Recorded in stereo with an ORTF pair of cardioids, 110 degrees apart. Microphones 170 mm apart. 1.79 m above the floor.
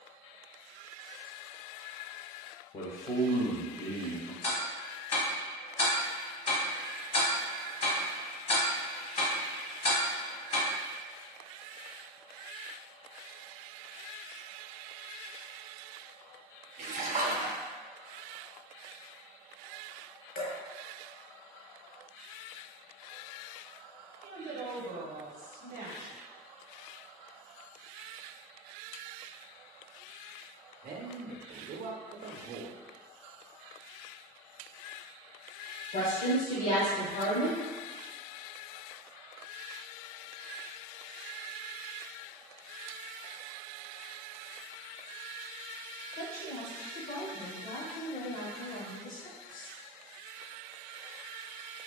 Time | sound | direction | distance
2.7 | a man speaking | 35° left | 0.6 m
4.4 | ticking | 40° left | 0.7 m
16.8 | a splash | 50° right | 0.5 m
20.4 | dripping | 65° left | 0.9 m
24.2 | a woman speaking | 55° right | 0.8 m
30.8 | a man speaking | 60° right | 0.6 m
35.9 | a woman speaking | 50° left | 0.6 m
46.2 | a woman speaking | 50° left | 0.6 m